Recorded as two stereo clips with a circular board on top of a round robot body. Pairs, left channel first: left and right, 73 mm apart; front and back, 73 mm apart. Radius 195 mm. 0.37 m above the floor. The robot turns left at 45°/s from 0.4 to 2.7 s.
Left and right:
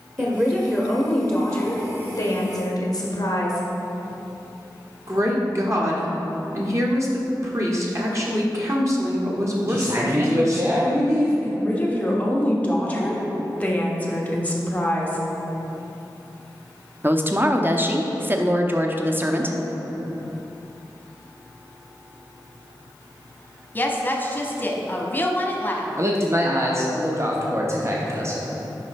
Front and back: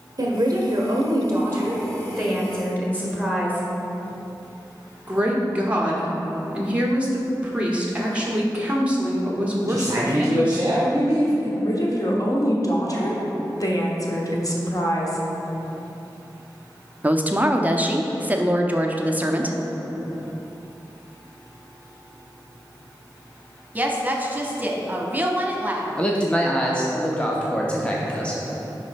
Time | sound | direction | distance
0.2 | a woman speaking | 175° left | 1.4 m
5.1 | a woman speaking | 115° right | 1.7 m
9.7 | a man speaking | 140° right | 1.7 m
11.4 | a woman speaking | 20° left | 1.5 m
17.0 | a woman speaking | 130° right | 0.9 m
23.8 | a woman speaking | 130° left | 1.2 m
26.0 | a man speaking | 70° right | 1.1 m